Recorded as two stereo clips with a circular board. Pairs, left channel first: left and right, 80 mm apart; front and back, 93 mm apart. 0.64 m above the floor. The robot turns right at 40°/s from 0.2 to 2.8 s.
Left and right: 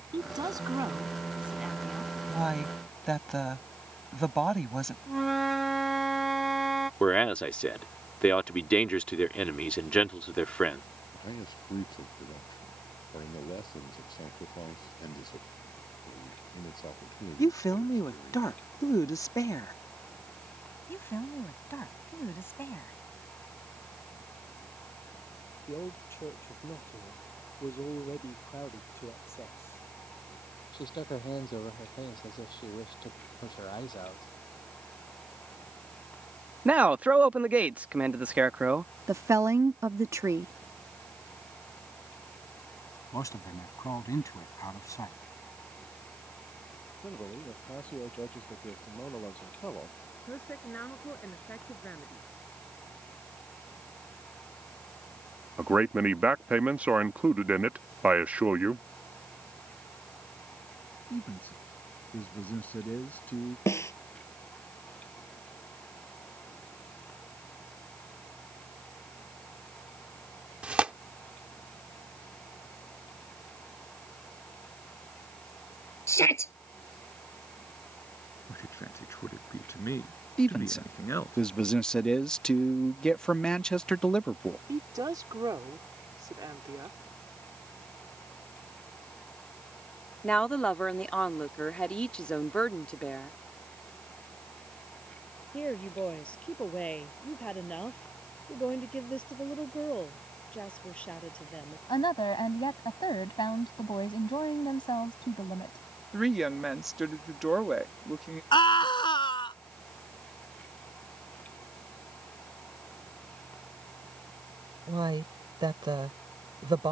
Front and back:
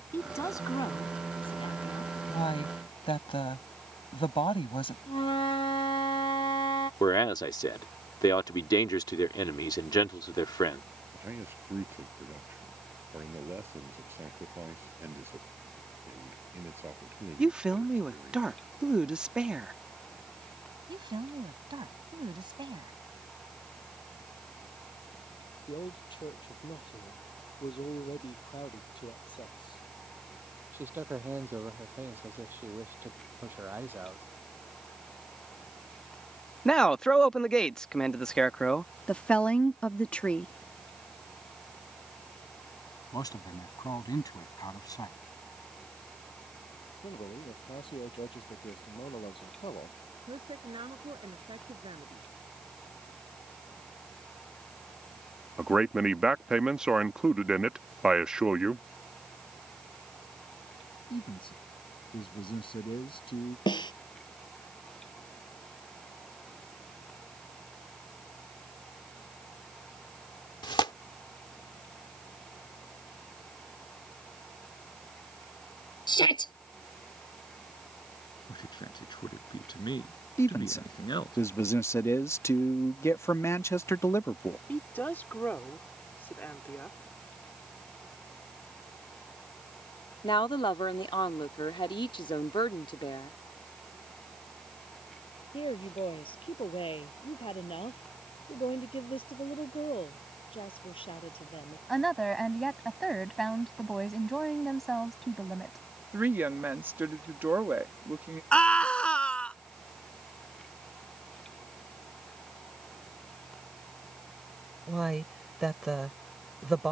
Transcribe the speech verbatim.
It does grow, said Abigail. Why, that the, the body wasn't... Whereas, I said, they ought to be dangerous to their enemies and gentle to their friends. The highest fruits of production are in the lessons of sacrifice and discipline. In its opportunity. You fill me with dark blue despair. You fill me with dark blue despair. The old church of Nottingham was already crowded to excess. She stuck her hands over her face as if she wished to push her eyes out. Now, throw open the gates, commanded the Scarecrow. The felling of the tree. Most of them have crawled into it out of sight. Similarly, if Cassio judges the gift of Mona loves and color, most economical and effective remedy. A great many back payments are included in it, I assure you. Even so, his business it is to... Shut! What advantage would it be to me? Even so, anything else? Whose business it is to get from Manchester to Liverpool. It does grow, said Anthea. Now the lover and the onlooker had each his own burden to bear. Here, you boys, keep away. You've had enough. We're going to give this to the little girl, Jasper shouted to them. Another and yet a third found the boys enjoying themselves to the limit. Three young men stood at the doorway, looking... Ah! Why, that the... the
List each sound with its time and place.
0.1 s a woman speaking: 65° right; by 2.1 s 10° left
2.3 s a woman speaking: 15° right; by 5.0 s 5° left
5.1 s a flute: straight ahead
7.0 s a man speaking: 20° left
11.1 s a man speaking: 115° left
17.4 s a woman speaking: 105° left
20.9 s a woman speaking: 150° left
25.7 s a man speaking: 30° left
30.7 s a man speaking: 115° left
36.6 s a man speaking: 65° right
39.1 s a woman speaking: 70° right
43.1 s a man speaking: 45° left
47.0 s a man speaking: 15° left
50.3 s a woman speaking: 160° left
55.6 s a man speaking: 115° right
61.1 s a man speaking: 20° left
63.7 s a snare drum: 35° left
70.6 s tearing paper: 15° right
76.1 s a shout: 35° left
78.5 s a man speaking: 35° left
80.4 s a man speaking: 15° left
84.7 s a woman speaking: 65° right
90.2 s a woman speaking: 15° left
95.5 s a woman speaking: 15° left
101.9 s a woman speaking: 90° left
106.1 s a woman speaking: 170° right
108.5 s a scream: 80° left
114.9 s a woman speaking: 95° right